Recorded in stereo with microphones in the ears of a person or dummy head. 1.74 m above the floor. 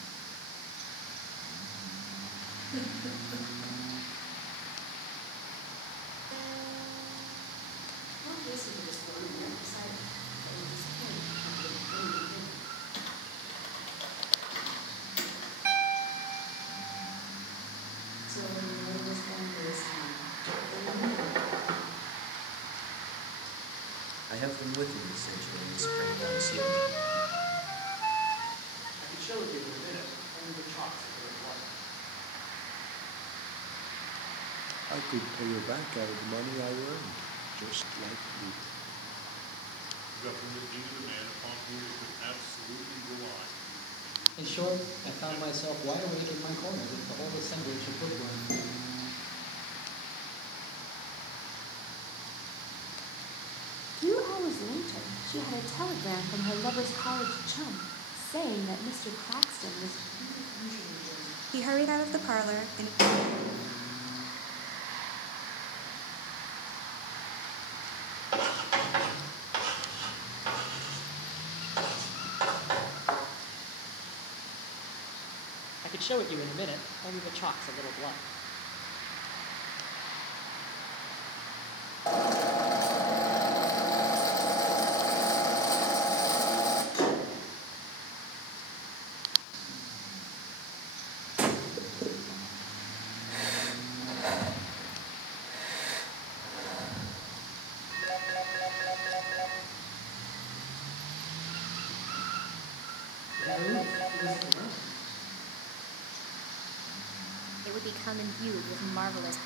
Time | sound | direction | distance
2.7 | a giggle | 5° left (ahead or behind) | 6 m
6.3 | a guitar | 45° right (ahead or behind) | 1.2 m
8.2 | a woman speaking | 70° left (ahead or behind) | 3.5 m
12.9 | typing on a keyboard | 40° left (ahead or behind) | 1.9 m
15.7 | a piano | 5° right (ahead or behind) | 1.3 m
18.3 | a woman speaking | 70° left (ahead or behind) | 5.5 m
20.4 | knocking | 30° right (ahead or behind) | 0.6 m
24.3 | a man speaking | 60° right (ahead or behind) | 1.2 m
25.8 | a flute | 10° left (ahead or behind) | 0.6 m
29.0 | a man speaking | 20° left (ahead or behind) | 5.5 m
34.9 | a man speaking | 40° right (ahead or behind) | 0.5 m
40.1 | a man speaking | 40° right (ahead or behind) | 1.9 m
44.4 | a man speaking | 30° left (ahead or behind) | 1.3 m
48.5 | dishes clattering | 65° left (ahead or behind) | 2 m
54.0 | a woman speaking | 10° left (ahead or behind) | 0.8 m
60.2 | a woman speaking | 65° left (ahead or behind) | 3.5 m
61.5 | a woman speaking | 65° right (ahead or behind) | 0.7 m
63.0 | a door slam | 55° left (ahead or behind) | 4 m
68.3 | writing | 20° right (ahead or behind) | 4.5 m
73.1 | a thud | 15° left (ahead or behind) | 2 m
75.8 | a man speaking | 40° left (ahead or behind) | 0.7 m
82.1 | a drill | 25° left (ahead or behind) | 1.0 m
86.9 | a door slam | 20° left (ahead or behind) | 4 m
91.4 | breathing | 5° right (ahead or behind) | 0.9 m
97.9 | a phone ringing | 15° right (ahead or behind) | 2 m
103.4 | a man speaking | 65° left (ahead or behind) | 1.5 m
107.7 | a woman speaking | 65° right (ahead or behind) | 0.5 m